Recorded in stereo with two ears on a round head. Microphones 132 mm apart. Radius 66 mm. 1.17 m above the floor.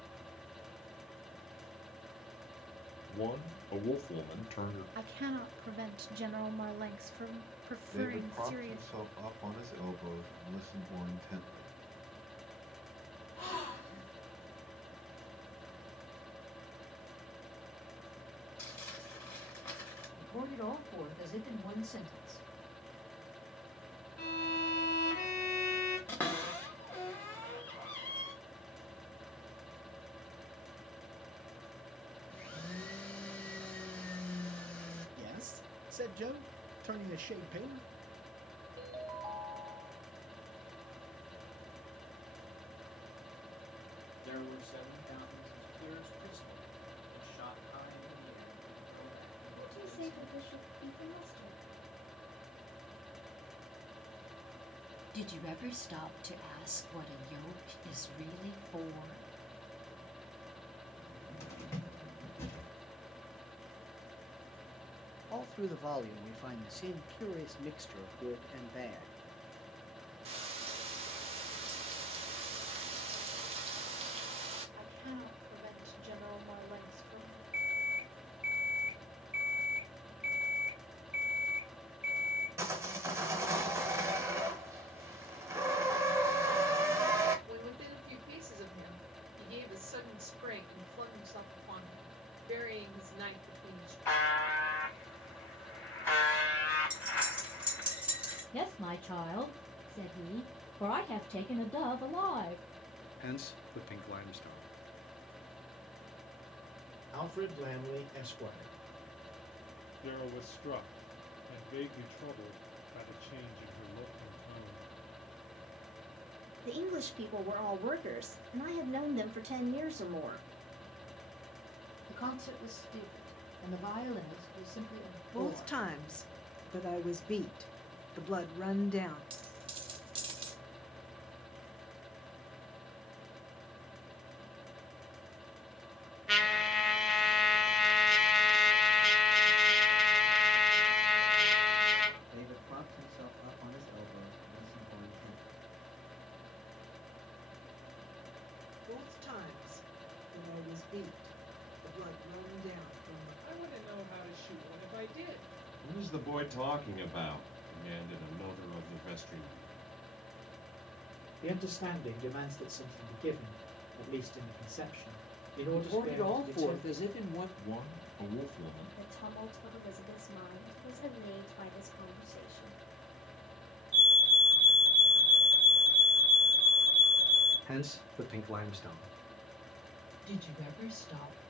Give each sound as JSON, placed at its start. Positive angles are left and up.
{"t": 3.1, "sound": "a man speaking", "side_deg": 40, "distance_m": 0.7}
{"t": 5.0, "sound": "a woman speaking", "side_deg": -70, "distance_m": 0.6}
{"t": 7.9, "sound": "a man speaking", "side_deg": -20, "distance_m": 0.9}
{"t": 13.4, "sound": "a gasp", "side_deg": 15, "distance_m": 2.5}
{"t": 18.6, "sound": "crumpling", "side_deg": 15, "distance_m": 2.5}
{"t": 20.2, "sound": "a woman speaking", "side_deg": 0, "distance_m": 1.3}
{"t": 24.2, "sound": "a violin", "side_deg": 20, "distance_m": 2.0}
{"t": 26.1, "sound": "a cupboard door", "side_deg": 15, "distance_m": 1.1}
{"t": 32.3, "sound": "a blender", "side_deg": 10, "distance_m": 0.6}
{"t": 35.2, "sound": "a man speaking", "side_deg": -60, "distance_m": 0.5}
{"t": 38.8, "sound": "a ringtone", "side_deg": -20, "distance_m": 0.8}
{"t": 44.2, "sound": "a man speaking", "side_deg": 35, "distance_m": 1.6}
{"t": 49.5, "sound": "a woman speaking", "side_deg": 75, "distance_m": 1.6}
{"t": 55.1, "sound": "a woman speaking", "side_deg": -5, "distance_m": 0.9}
{"t": 61.0, "sound": "a cupboard door", "side_deg": 20, "distance_m": 1.5}
{"t": 65.3, "sound": "a man speaking", "side_deg": 0, "distance_m": 0.5}
{"t": 70.2, "sound": "frying", "side_deg": -40, "distance_m": 0.7}
{"t": 74.8, "sound": "a woman speaking", "side_deg": -50, "distance_m": 1.5}
{"t": 77.5, "sound": "an alarm clock", "side_deg": -10, "distance_m": 1.0}
{"t": 82.6, "sound": "sawing", "side_deg": -20, "distance_m": 1.2}
{"t": 87.5, "sound": "a woman speaking", "side_deg": -45, "distance_m": 1.4}
{"t": 94.0, "sound": "a buzzer", "side_deg": 15, "distance_m": 2.0}
{"t": 96.9, "sound": "cutlery clinking", "side_deg": -10, "distance_m": 1.5}
{"t": 98.5, "sound": "a woman speaking", "side_deg": 10, "distance_m": 0.7}
{"t": 103.2, "sound": "a man speaking", "side_deg": 70, "distance_m": 0.6}
{"t": 107.1, "sound": "a man speaking", "side_deg": -5, "distance_m": 1.6}
{"t": 110.0, "sound": "a man speaking", "side_deg": 50, "distance_m": 0.5}
{"t": 116.7, "sound": "a woman speaking", "side_deg": -50, "distance_m": 0.8}
{"t": 122.1, "sound": "a woman speaking", "side_deg": 30, "distance_m": 1.3}
{"t": 125.3, "sound": "a woman speaking", "side_deg": 5, "distance_m": 0.5}
{"t": 129.3, "sound": "a dropped coin", "side_deg": -35, "distance_m": 0.9}
{"t": 136.3, "sound": "a trumpet", "side_deg": 0, "distance_m": 0.5}
{"t": 142.3, "sound": "a man speaking", "side_deg": -25, "distance_m": 1.3}
{"t": 148.9, "sound": "a woman speaking", "side_deg": -40, "distance_m": 1.5}
{"t": 153.4, "sound": "a woman speaking", "side_deg": -40, "distance_m": 1.4}
{"t": 155.8, "sound": "a man speaking", "side_deg": 10, "distance_m": 2.0}
{"t": 161.4, "sound": "a man speaking", "side_deg": 30, "distance_m": 1.8}
{"t": 165.7, "sound": "a woman speaking", "side_deg": 40, "distance_m": 0.7}
{"t": 167.6, "sound": "a man speaking", "side_deg": 35, "distance_m": 0.9}
{"t": 169.0, "sound": "a woman speaking", "side_deg": 55, "distance_m": 0.7}
{"t": 173.9, "sound": "a fire alarm", "side_deg": 5, "distance_m": 1.3}
{"t": 177.7, "sound": "a man speaking", "side_deg": 0, "distance_m": 0.8}
{"t": 180.3, "sound": "a woman speaking", "side_deg": 10, "distance_m": 1.8}